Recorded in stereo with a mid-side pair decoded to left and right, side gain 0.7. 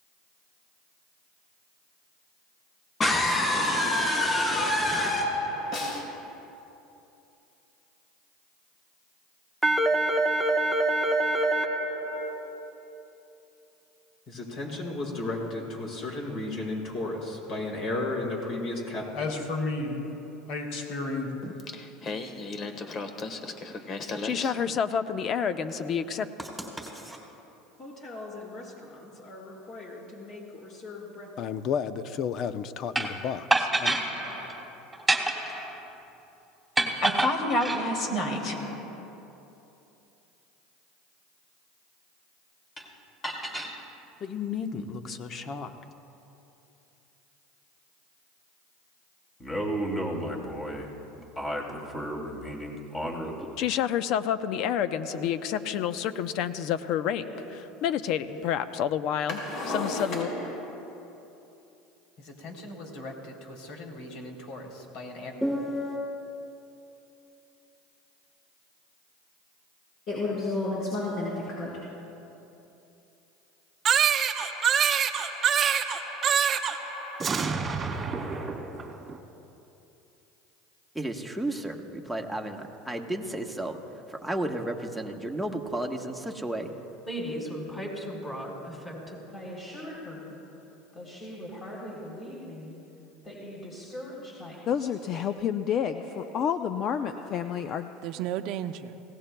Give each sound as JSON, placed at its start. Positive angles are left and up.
{"t": 3.0, "sound": "a scream", "azimuth_deg": 30, "distance_m": 6.0}
{"t": 5.7, "sound": "a snare drum", "azimuth_deg": 50, "distance_m": 3.5}
{"t": 9.6, "sound": "a phone ringing", "azimuth_deg": 0, "distance_m": 1.5}
{"t": 14.3, "sound": "a man speaking", "azimuth_deg": 50, "distance_m": 5.0}
{"t": 19.1, "sound": "a man speaking", "azimuth_deg": 70, "distance_m": 3.0}
{"t": 21.4, "sound": "singing", "azimuth_deg": 40, "distance_m": 1.3}
{"t": 24.2, "sound": "a woman speaking", "azimuth_deg": 40, "distance_m": 0.7}
{"t": 26.4, "sound": "writing", "azimuth_deg": 0, "distance_m": 3.0}
{"t": 27.8, "sound": "a woman speaking", "azimuth_deg": 45, "distance_m": 5.5}
{"t": 31.4, "sound": "a man speaking", "azimuth_deg": 50, "distance_m": 0.6}
{"t": 33.0, "sound": "dishes clattering", "azimuth_deg": -10, "distance_m": 2.0}
{"t": 37.0, "sound": "a woman speaking", "azimuth_deg": 50, "distance_m": 2.5}
{"t": 42.8, "sound": "dishes clattering", "azimuth_deg": 15, "distance_m": 2.5}
{"t": 44.2, "sound": "a woman speaking", "azimuth_deg": 40, "distance_m": 1.1}
{"t": 49.4, "sound": "a man speaking", "azimuth_deg": 20, "distance_m": 2.5}
{"t": 53.6, "sound": "a woman speaking", "azimuth_deg": 60, "distance_m": 0.7}
{"t": 59.3, "sound": "a drawer", "azimuth_deg": 50, "distance_m": 4.5}
{"t": 62.2, "sound": "a man speaking", "azimuth_deg": 60, "distance_m": 3.5}
{"t": 65.4, "sound": "a piano", "azimuth_deg": 0, "distance_m": 5.0}
{"t": 70.1, "sound": "a woman speaking", "azimuth_deg": 55, "distance_m": 5.0}
{"t": 73.8, "sound": "a baby crying", "azimuth_deg": -40, "distance_m": 0.8}
{"t": 77.2, "sound": "an explosion", "azimuth_deg": -30, "distance_m": 1.7}
{"t": 81.0, "sound": "a man speaking", "azimuth_deg": -5, "distance_m": 1.3}
{"t": 87.0, "sound": "a woman speaking", "azimuth_deg": 15, "distance_m": 4.5}
{"t": 89.3, "sound": "a woman speaking", "azimuth_deg": 30, "distance_m": 3.5}
{"t": 94.7, "sound": "a woman speaking", "azimuth_deg": 45, "distance_m": 0.5}
{"t": 98.0, "sound": "a woman speaking", "azimuth_deg": -60, "distance_m": 0.7}